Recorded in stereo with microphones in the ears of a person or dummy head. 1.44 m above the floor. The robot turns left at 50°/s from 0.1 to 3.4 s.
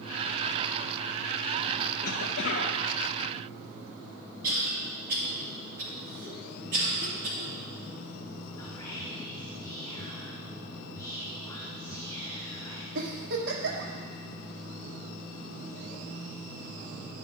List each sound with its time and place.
2.0 s a cough: 90° left, 0.8 m; by 2.8 s 55° left, 0.8 m
4.4 s a cough: 50° right (ahead or behind), 2.5 m
8.6 s whispering: 15° left (ahead or behind), 0.7 m
12.9 s a giggle: 65° right (ahead or behind), 1.4 m